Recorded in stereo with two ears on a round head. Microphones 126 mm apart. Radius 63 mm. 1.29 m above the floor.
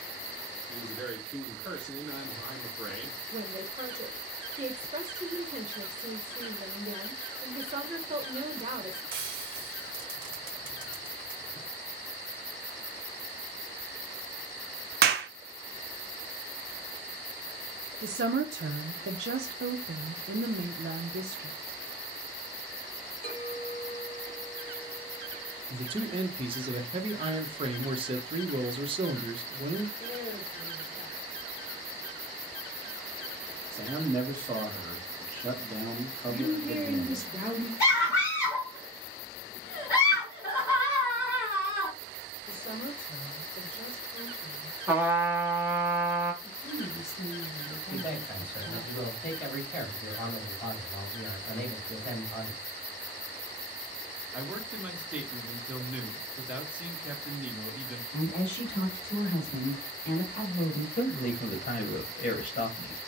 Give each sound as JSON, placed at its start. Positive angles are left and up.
{"t": 0.7, "sound": "a man speaking", "side_deg": 5, "distance_m": 2.5}
{"t": 3.3, "sound": "a woman speaking", "side_deg": -30, "distance_m": 0.7}
{"t": 9.1, "sound": "frying", "side_deg": -35, "distance_m": 1.2}
{"t": 15.0, "sound": "a clap", "side_deg": -75, "distance_m": 0.6}
{"t": 18.0, "sound": "a woman speaking", "side_deg": -75, "distance_m": 0.5}
{"t": 23.2, "sound": "a clink", "side_deg": 30, "distance_m": 2.5}
{"t": 25.7, "sound": "a man speaking", "side_deg": -35, "distance_m": 0.8}
{"t": 29.9, "sound": "a woman speaking", "side_deg": 15, "distance_m": 3.0}
{"t": 33.7, "sound": "a man speaking", "side_deg": -15, "distance_m": 1.0}
{"t": 36.3, "sound": "a woman speaking", "side_deg": 10, "distance_m": 3.0}
{"t": 37.8, "sound": "a scream", "side_deg": 20, "distance_m": 2.5}
{"t": 42.5, "sound": "a woman speaking", "side_deg": 35, "distance_m": 3.5}
{"t": 44.9, "sound": "a trumpet", "side_deg": -15, "distance_m": 0.8}
{"t": 46.4, "sound": "a woman speaking", "side_deg": 15, "distance_m": 3.0}
{"t": 47.9, "sound": "a man speaking", "side_deg": 15, "distance_m": 2.5}
{"t": 54.3, "sound": "a man speaking", "side_deg": -10, "distance_m": 1.1}
{"t": 58.1, "sound": "a woman speaking", "side_deg": 15, "distance_m": 1.7}
{"t": 61.0, "sound": "a man speaking", "side_deg": 55, "distance_m": 0.8}